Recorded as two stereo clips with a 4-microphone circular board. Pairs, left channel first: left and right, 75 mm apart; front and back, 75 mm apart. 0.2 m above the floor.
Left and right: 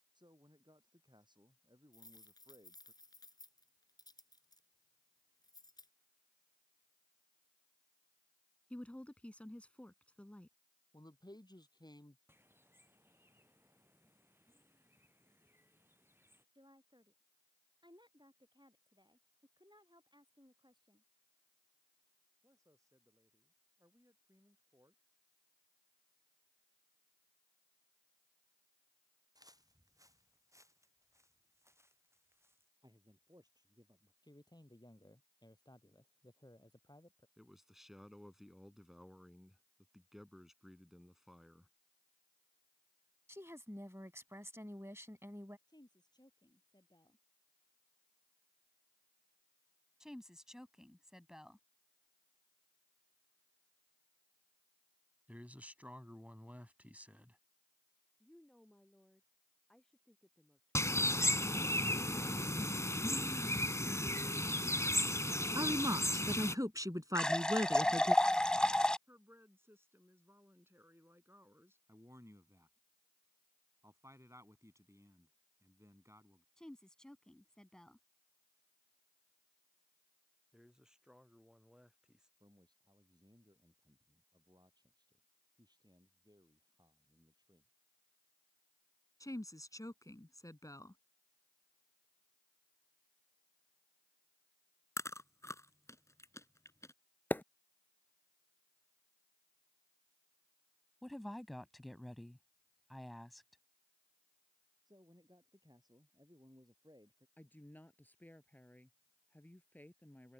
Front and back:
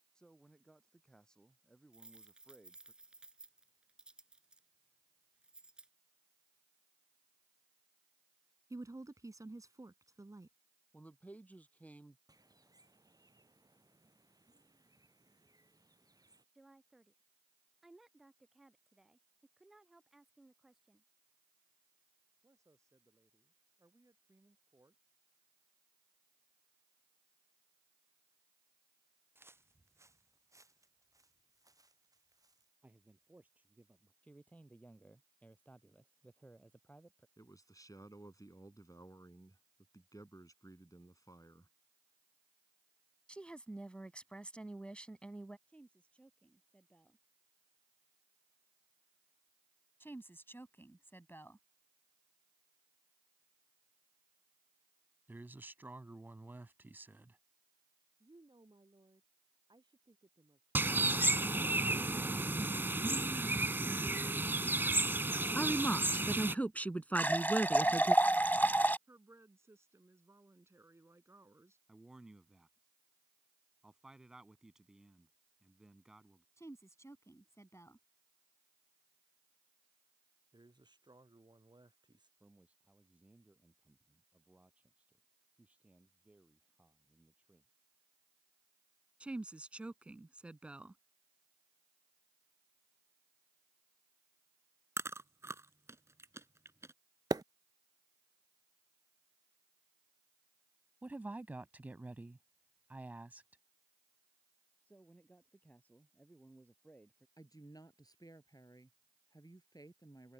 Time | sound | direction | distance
0.1 | a man speaking | 80° right | ?
1.9 | keys jangling | 105° left | ?
8.7 | a woman speaking | 160° left | ?
10.9 | a man speaking | 70° left | ?
12.3 | a bird | 150° right | ?
16.6 | a woman speaking | 95° right | ?
22.4 | a man speaking | 135° right | ?
29.4 | footsteps | 120° right | ?
32.8 | a man speaking | 110° right | ?
34.2 | a man speaking | 70° left | ?
37.4 | a man speaking | 5° right | ?
43.3 | a woman speaking | 65° right | ?
45.7 | a woman speaking | 75° left | ?
50.0 | a woman speaking | 10° right | ?
55.3 | a man speaking | 145° right | ?
58.2 | a woman speaking | 175° left | ?
60.8 | a bird | 125° left | ?
65.5 | a woman speaking | 65° right | ?
67.2 | a running tap | 25° left | ?
69.1 | a woman speaking | 140° right | ?
71.9 | a man speaking | 100° right | ?
76.6 | a woman speaking | 15° left | ?
80.5 | a man speaking | 170° right | ?
82.4 | a man speaking | 110° right | ?
89.2 | a woman speaking | 110° left | ?
95.0 | chewing | 135° left | ?
97.3 | a splash | 155° left | ?
101.0 | a woman speaking | straight behind | ?
104.8 | a man speaking | 70° right | ?
107.4 | a woman speaking | 25° left | ?